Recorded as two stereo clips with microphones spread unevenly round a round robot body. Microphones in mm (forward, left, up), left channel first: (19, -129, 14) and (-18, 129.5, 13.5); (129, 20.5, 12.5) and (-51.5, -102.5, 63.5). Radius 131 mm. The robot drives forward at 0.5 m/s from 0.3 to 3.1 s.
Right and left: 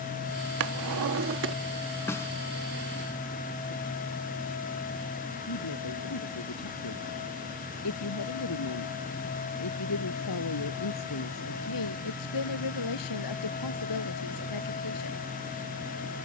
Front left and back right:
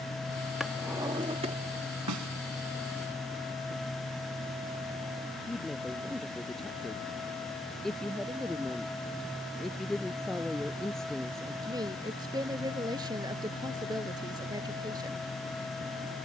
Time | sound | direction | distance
0.6 | a drawer | 125° left | ?
2.1 | a snare drum | 165° right | ?
5.5 | a woman speaking | 55° right | ?
11.6 | a woman speaking | 75° right | ?